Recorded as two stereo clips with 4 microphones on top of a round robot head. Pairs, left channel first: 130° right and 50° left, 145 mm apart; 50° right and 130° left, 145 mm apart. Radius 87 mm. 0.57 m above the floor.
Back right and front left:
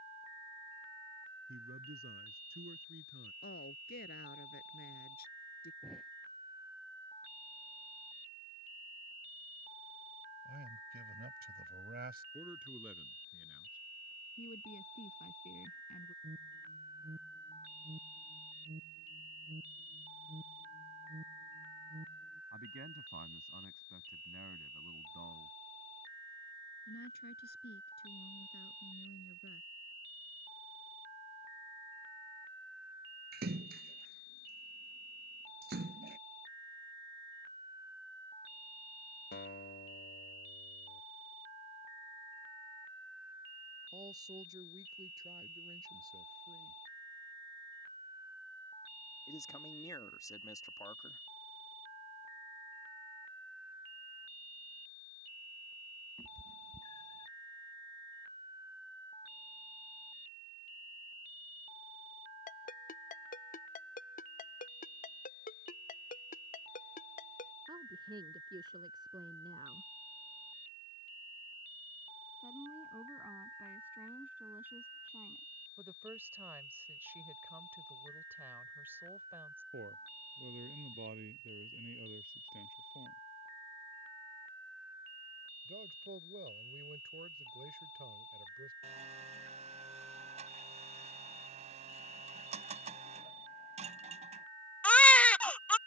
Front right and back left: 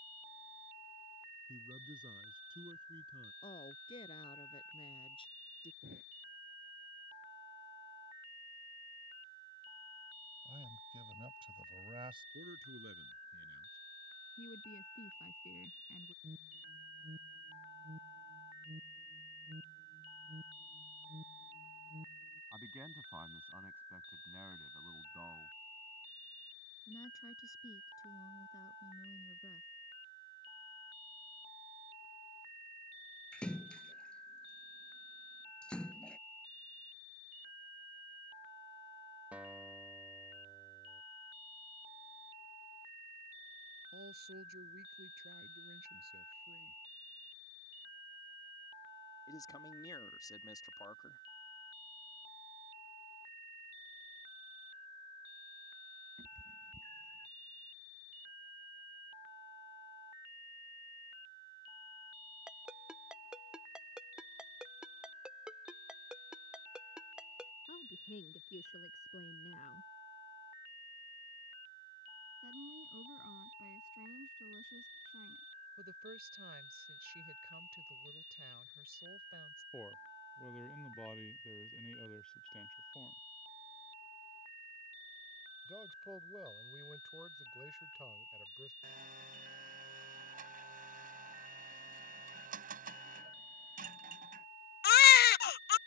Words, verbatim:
He rubbed his eyes two or three times. Oh, get out of it, Madge. I am given up to the veracity. Quarter to eleven, he announced. He would be a thief, I fear, and would... I began to find this unexpected narrative a little dull. Do not try to speak too long without renewing your breath. Hall soldier weakly tried to wrench himself free. It is coming nearer, said Mister Parker. I'll be hanged if you shall explain now. Suddenly overawed by a strange, delicious shyness. For the first time since she had come to the little town, her soul found... Or, whether in the body there is any other substantial form. Dogs pulled well, and we went towards the glacier tongue at a brisk...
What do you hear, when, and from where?
1.5 s a man speaking: 70° left
3.4 s a woman speaking: 110° right
5.8 s a thud: 140° left
10.4 s a man speaking: 70° left
12.3 s a man speaking: 135° left
14.4 s a woman speaking: 90° right
16.2 s an alarm: 90° left
22.5 s a man speaking: 50° left
26.9 s a woman speaking: 120° right
33.3 s a splash: 30° left
39.3 s a guitar: 150° right
43.9 s a man speaking: 115° left
49.3 s a man speaking: 85° right
56.2 s a cat meowing: 165° left
62.5 s a ringtone: 145° right
67.7 s a woman speaking: 10° right
72.4 s a woman speaking: 130° left
75.8 s a woman speaking: 130° left
79.7 s a man speaking: 35° left
85.7 s a man speaking: 40° left
88.8 s a blender: 100° left
94.8 s a baby crying: 45° right